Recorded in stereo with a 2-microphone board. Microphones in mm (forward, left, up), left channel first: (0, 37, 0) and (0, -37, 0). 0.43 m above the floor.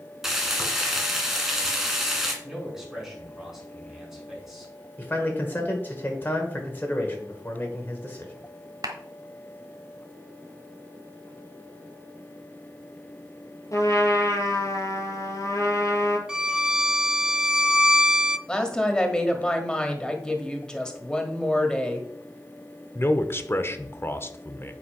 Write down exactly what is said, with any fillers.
No expression crossed the man's face. He finally consented to take time for consideration before making his decision. Last night I made up my mind I'd give you just one more day. No expression crossed the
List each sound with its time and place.
0.2 s frying: 5° right (ahead or behind), 1.9 m
2.4 s a man speaking: 5° right (ahead or behind), 5 m
5.0 s a man speaking: 25° left (ahead or behind), 1.6 m
8.8 s a clap: 65° right (ahead or behind), 1.3 m
13.7 s a trumpet: 45° left (ahead or behind), 1.7 m
16.3 s a violin: 10° right (ahead or behind), 0.6 m
18.5 s a woman speaking: 10° left (ahead or behind), 1.5 m
22.9 s a man speaking: 30° left (ahead or behind), 0.8 m